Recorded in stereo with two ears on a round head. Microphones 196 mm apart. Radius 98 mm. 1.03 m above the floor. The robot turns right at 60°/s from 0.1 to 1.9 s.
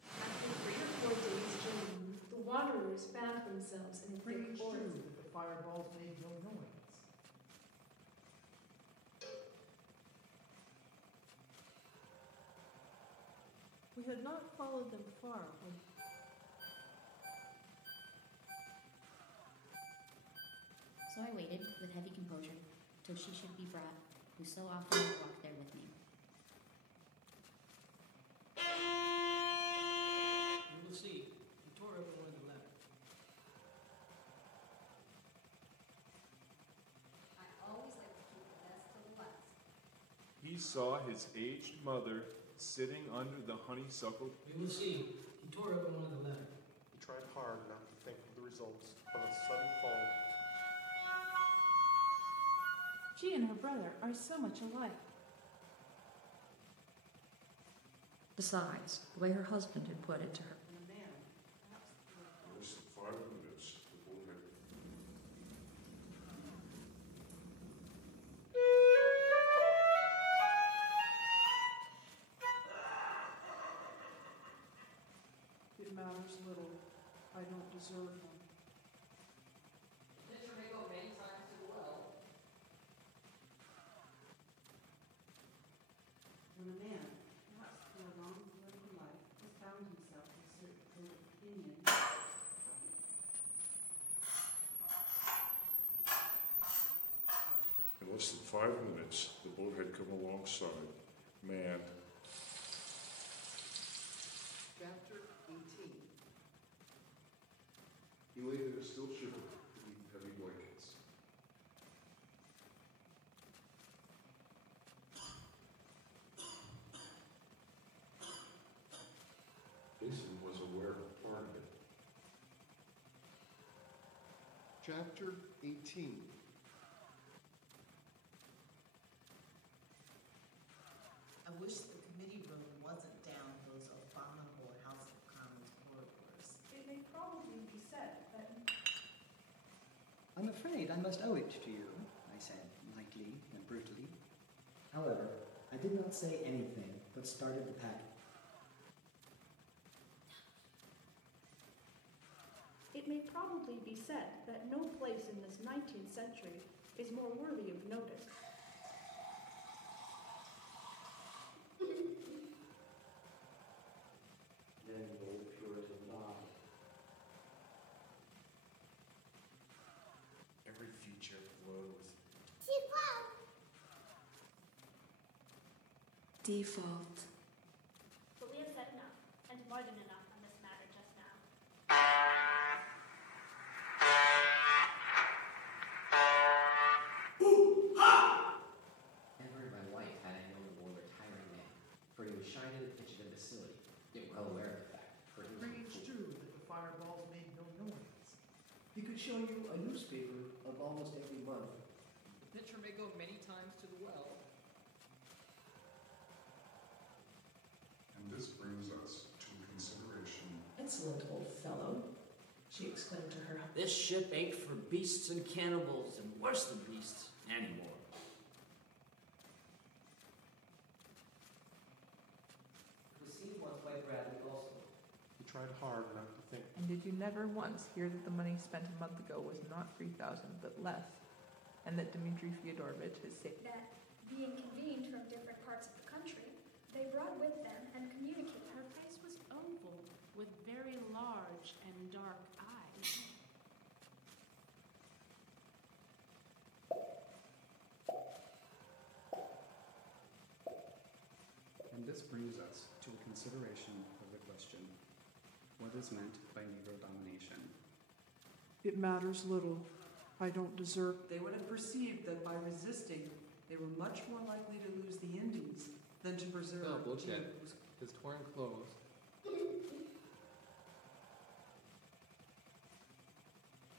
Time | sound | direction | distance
0.2 | a woman speaking | 100° right | 2.5 m
4.2 | a man speaking | 20° left (ahead or behind) | 1.0 m
9.2 | a cowbell | 45° left (ahead or behind) | 1.3 m
14.0 | a woman speaking | 20° left (ahead or behind) | 0.7 m
16.0 | a ringtone | 30° right (ahead or behind) | 2.5 m
21.1 | a woman speaking | 35° left (ahead or behind) | 0.7 m
24.9 | dishes clattering | 65° right (ahead or behind) | 0.7 m
28.6 | a violin | 30° left (ahead or behind) | 0.9 m
30.7 | a man speaking | 65° right (ahead or behind) | 1.1 m
37.4 | a woman speaking | 25° left (ahead or behind) | 1.8 m
40.4 | a man speaking | 10° right (ahead or behind) | 0.5 m
44.4 | a man speaking | 75° right (ahead or behind) | 2.5 m
46.9 | a man speaking | 20° left (ahead or behind) | 0.8 m
49.1 | a flute | 15° right (ahead or behind) | 1.5 m
53.2 | a woman speaking | 25° right (ahead or behind) | 0.6 m
58.4 | a woman speaking | 55° right (ahead or behind) | 0.6 m
60.6 | a woman speaking | centre (ahead or behind) | 3 m
62.4 | a man speaking | 10° left (ahead or behind) | 2.5 m
64.5 | a crack | 50° right (ahead or behind) | 2.5 m
68.5 | a flute | 5° right (ahead or behind) | 1.5 m
72.6 | laughter | 75° right (ahead or behind) | 2.5 m
75.8 | a woman speaking | 20° left (ahead or behind) | 1.1 m
80.2 | a man speaking | 10° right (ahead or behind) | 3.5 m
86.5 | a woman speaking | 20° left (ahead or behind) | 4.5 m
91.9 | a camera shutter | 20° left (ahead or behind) | 3 m
98.0 | a man speaking | 45° left (ahead or behind) | 0.7 m
102.2 | frying | 65° right (ahead or behind) | 1.2 m
104.8 | a man speaking | 5° left (ahead or behind) | 1.9 m
108.3 | a man speaking | 5° right (ahead or behind) | 2 m
115.2 | a cough | 25° right (ahead or behind) | 2.5 m
120.0 | a man speaking | 65° right (ahead or behind) | 2.5 m
124.8 | a man speaking | 30° left (ahead or behind) | 0.6 m
131.4 | a woman speaking | 85° right | 1.8 m
136.7 | a woman speaking | 15° left (ahead or behind) | 2.5 m
138.7 | a clink | 35° right (ahead or behind) | 0.6 m
140.4 | a man speaking | 40° left (ahead or behind) | 0.6 m
144.9 | a man speaking | 40° left (ahead or behind) | 1.3 m
150.3 | whispering | 50° right (ahead or behind) | 2.5 m
152.9 | a woman speaking | 15° left (ahead or behind) | 0.8 m
158.3 | a running tap | centre (ahead or behind) | 3 m
161.6 | laughter | 70° right (ahead or behind) | 2 m
164.8 | a man speaking | 15° left (ahead or behind) | 4 m
170.7 | a man speaking | 35° left (ahead or behind) | 1.2 m
172.6 | a child speaking | 65° right (ahead or behind) | 0.7 m
176.4 | a woman speaking | 50° right (ahead or behind) | 0.9 m
178.4 | a woman speaking | 25° left (ahead or behind) | 1.6 m
181.9 | a buzzer | 50° left (ahead or behind) | 0.6 m
187.4 | a shout | 75° left (ahead or behind) | 0.6 m
189.4 | a man speaking | 20° left (ahead or behind) | 1.1 m
195.6 | a man speaking | 5° right (ahead or behind) | 1.2 m
198.9 | a man speaking | 20° right (ahead or behind) | 1.9 m
202.4 | a man speaking | 40° right (ahead or behind) | 0.9 m
208.1 | a man speaking | 45° right (ahead or behind) | 3 m
210.8 | a woman speaking | 20° left (ahead or behind) | 3.5 m
213.8 | a man speaking | 55° right (ahead or behind) | 1.0 m
218.1 | a snare drum | 20° right (ahead or behind) | 3.5 m
223.1 | a man speaking | 40° right (ahead or behind) | 2.5 m
225.4 | a man speaking | 20° right (ahead or behind) | 0.6 m
226.8 | a woman speaking | 10° right (ahead or behind) | 0.6 m
233.6 | a woman speaking | 80° right | 1.4 m
238.7 | a woman speaking | 60° right (ahead or behind) | 0.7 m
243.0 | a cough | 50° right (ahead or behind) | 1.4 m
246.9 | a pop | 5° right (ahead or behind) | 1.2 m
251.9 | a man speaking | 50° right (ahead or behind) | 0.6 m
258.8 | a woman speaking | 40° right (ahead or behind) | 0.5 m
261.2 | a woman speaking | 70° right (ahead or behind) | 1.4 m
266.8 | a man speaking | 20° right (ahead or behind) | 0.6 m
269.4 | laughter | 20° left (ahead or behind) | 4 m